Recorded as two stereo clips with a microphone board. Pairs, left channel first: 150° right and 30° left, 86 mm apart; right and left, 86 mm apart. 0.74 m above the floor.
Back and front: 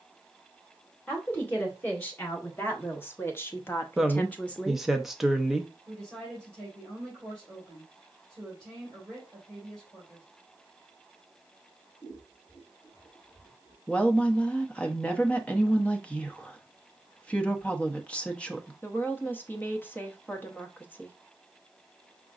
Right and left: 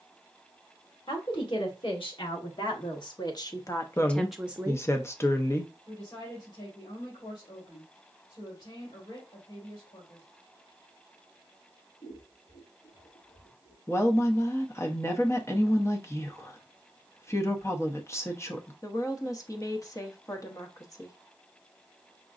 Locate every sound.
1.1 s a woman speaking: 80° right, 2.5 m; by 4.9 s 130° left, 0.8 m
4.0 s a woman speaking: 55° right, 0.5 m
5.9 s a woman speaking: 65° right, 3 m
12.0 s scissors: 65° right, 4 m
13.9 s a woman speaking: 85° right, 0.7 m
18.8 s a woman speaking: 95° right, 0.9 m